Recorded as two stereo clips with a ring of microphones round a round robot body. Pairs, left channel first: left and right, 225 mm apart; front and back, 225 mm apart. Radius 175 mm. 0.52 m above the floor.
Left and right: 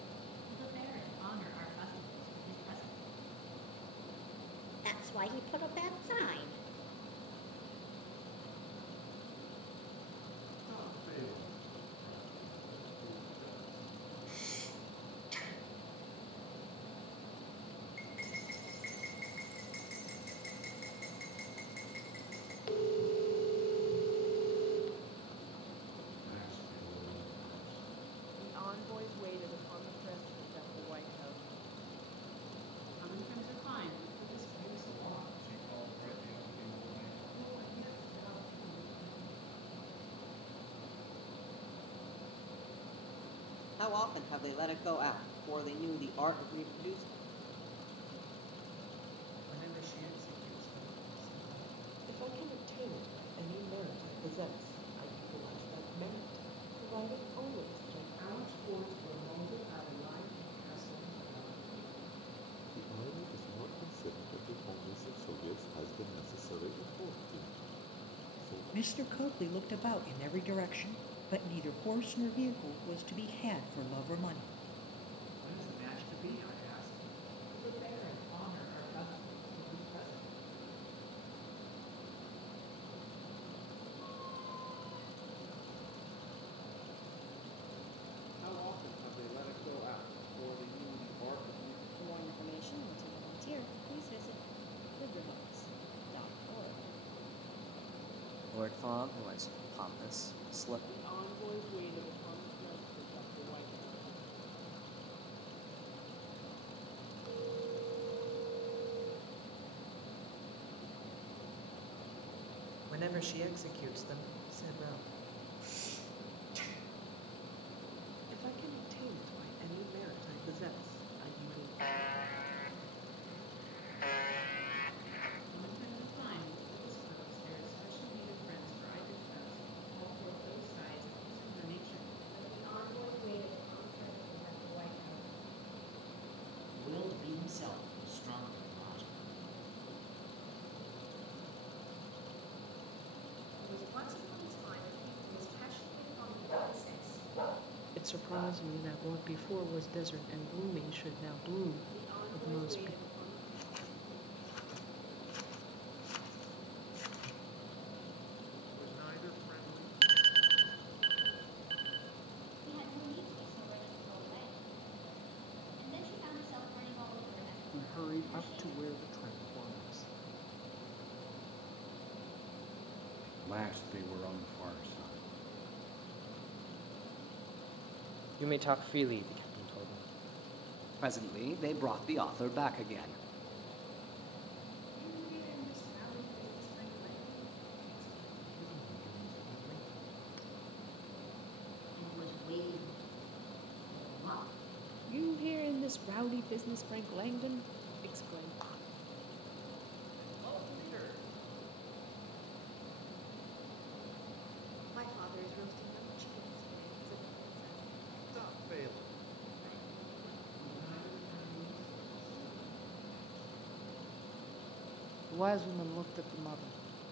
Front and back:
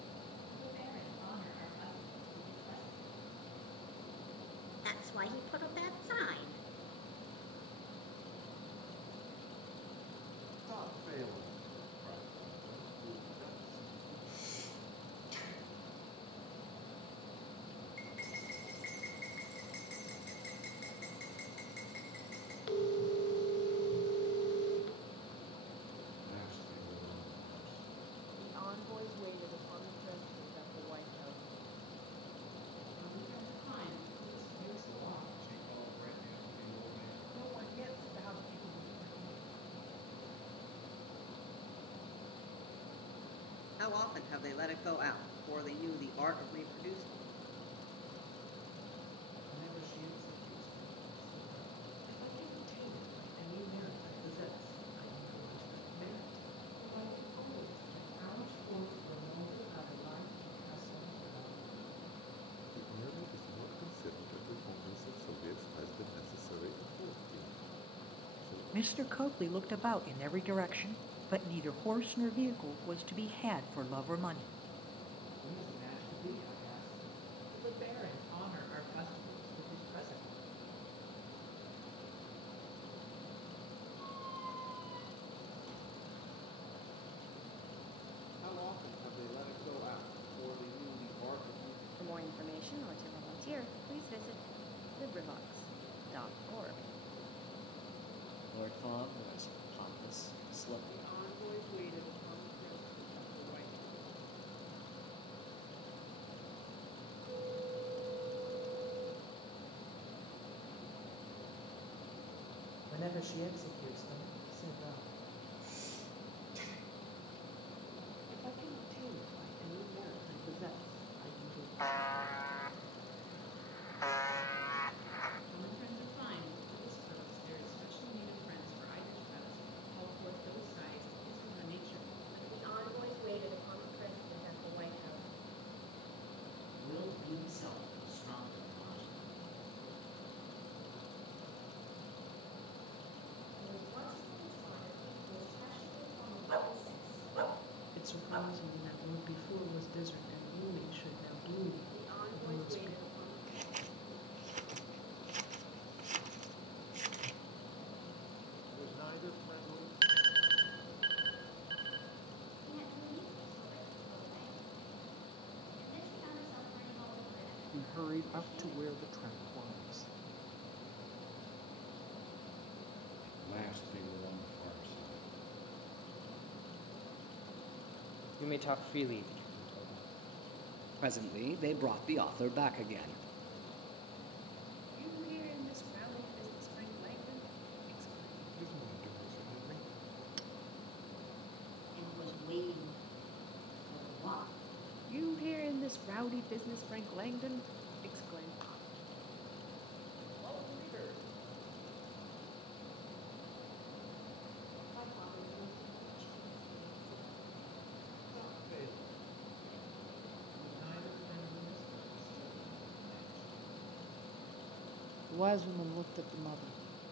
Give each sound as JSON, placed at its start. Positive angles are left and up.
{"t": 0.5, "sound": "a woman speaking", "azimuth_deg": -60, "distance_m": 7.0}
{"t": 4.8, "sound": "a woman speaking", "azimuth_deg": 35, "distance_m": 1.9}
{"t": 10.7, "sound": "a man speaking", "azimuth_deg": 105, "distance_m": 5.5}
{"t": 14.3, "sound": "breathing", "azimuth_deg": 5, "distance_m": 4.0}
{"t": 18.0, "sound": "cutlery clinking", "azimuth_deg": 40, "distance_m": 5.5}
{"t": 22.7, "sound": "a phone ringing", "azimuth_deg": 40, "distance_m": 2.0}
{"t": 26.0, "sound": "a man speaking", "azimuth_deg": 50, "distance_m": 8.5}
{"t": 28.4, "sound": "a woman speaking", "azimuth_deg": -140, "distance_m": 1.2}
{"t": 33.0, "sound": "a woman speaking", "azimuth_deg": -60, "distance_m": 6.0}
{"t": 34.6, "sound": "a man speaking", "azimuth_deg": 40, "distance_m": 5.0}
{"t": 37.3, "sound": "a woman speaking", "azimuth_deg": 90, "distance_m": 4.5}
{"t": 43.8, "sound": "a man speaking", "azimuth_deg": 30, "distance_m": 1.7}
{"t": 49.5, "sound": "a woman speaking", "azimuth_deg": -55, "distance_m": 4.0}
{"t": 52.1, "sound": "a woman speaking", "azimuth_deg": -25, "distance_m": 3.0}
{"t": 58.2, "sound": "a woman speaking", "azimuth_deg": -15, "distance_m": 7.5}
{"t": 62.8, "sound": "a man speaking", "azimuth_deg": 30, "distance_m": 1.5}
{"t": 68.7, "sound": "a man speaking", "azimuth_deg": 100, "distance_m": 1.1}
{"t": 75.4, "sound": "a man speaking", "azimuth_deg": -75, "distance_m": 6.5}
{"t": 77.5, "sound": "a woman speaking", "azimuth_deg": 145, "distance_m": 3.0}
{"t": 84.0, "sound": "a squeak", "azimuth_deg": 95, "distance_m": 3.0}
{"t": 88.4, "sound": "a man speaking", "azimuth_deg": 45, "distance_m": 1.5}
{"t": 92.0, "sound": "a woman speaking", "azimuth_deg": 100, "distance_m": 1.2}
{"t": 98.5, "sound": "a man speaking", "azimuth_deg": -25, "distance_m": 1.3}
{"t": 100.9, "sound": "a woman speaking", "azimuth_deg": 30, "distance_m": 1.9}
{"t": 107.2, "sound": "a phone ringing", "azimuth_deg": -85, "distance_m": 2.5}
{"t": 112.9, "sound": "a woman speaking", "azimuth_deg": -75, "distance_m": 2.0}
{"t": 115.6, "sound": "breathing", "azimuth_deg": -100, "distance_m": 4.0}
{"t": 118.3, "sound": "a woman speaking", "azimuth_deg": -95, "distance_m": 2.0}
{"t": 121.8, "sound": "a buzzer", "azimuth_deg": 70, "distance_m": 1.0}
{"t": 125.5, "sound": "a woman speaking", "azimuth_deg": 40, "distance_m": 9.5}
{"t": 132.5, "sound": "a woman speaking", "azimuth_deg": 145, "distance_m": 3.0}
{"t": 136.8, "sound": "a man speaking", "azimuth_deg": -30, "distance_m": 5.0}
{"t": 143.6, "sound": "a man speaking", "azimuth_deg": -110, "distance_m": 3.0}
{"t": 146.5, "sound": "a dog barking", "azimuth_deg": 155, "distance_m": 2.5}
{"t": 147.9, "sound": "a woman speaking", "azimuth_deg": -5, "distance_m": 2.0}
{"t": 151.9, "sound": "a woman speaking", "azimuth_deg": -145, "distance_m": 1.3}
{"t": 153.5, "sound": "scissors", "azimuth_deg": 120, "distance_m": 0.6}
{"t": 158.7, "sound": "a man speaking", "azimuth_deg": 70, "distance_m": 1.7}
{"t": 160.0, "sound": "an alarm", "azimuth_deg": -130, "distance_m": 1.0}
{"t": 162.7, "sound": "a woman speaking", "azimuth_deg": -25, "distance_m": 5.0}
{"t": 167.7, "sound": "a woman speaking", "azimuth_deg": 135, "distance_m": 0.8}
{"t": 173.2, "sound": "a man speaking", "azimuth_deg": -15, "distance_m": 1.5}
{"t": 178.4, "sound": "a man speaking", "azimuth_deg": -40, "distance_m": 0.8}
{"t": 181.0, "sound": "a man speaking", "azimuth_deg": 180, "distance_m": 0.9}
{"t": 184.9, "sound": "a woman speaking", "azimuth_deg": 135, "distance_m": 4.0}
{"t": 188.5, "sound": "a man speaking", "azimuth_deg": 135, "distance_m": 1.6}
{"t": 190.4, "sound": "a clink", "azimuth_deg": 170, "distance_m": 0.5}
{"t": 191.9, "sound": "a woman speaking", "azimuth_deg": 65, "distance_m": 7.0}
{"t": 195.1, "sound": "a woman speaking", "azimuth_deg": -105, "distance_m": 0.9}
{"t": 198.6, "sound": "a clap", "azimuth_deg": 15, "distance_m": 4.0}
{"t": 200.2, "sound": "a man speaking", "azimuth_deg": -95, "distance_m": 3.5}
{"t": 204.9, "sound": "a woman speaking", "azimuth_deg": -65, "distance_m": 2.5}
{"t": 208.3, "sound": "a man speaking", "azimuth_deg": -55, "distance_m": 2.0}
{"t": 210.5, "sound": "a man speaking", "azimuth_deg": 135, "distance_m": 3.5}
{"t": 215.3, "sound": "a woman speaking", "azimuth_deg": -175, "distance_m": 0.7}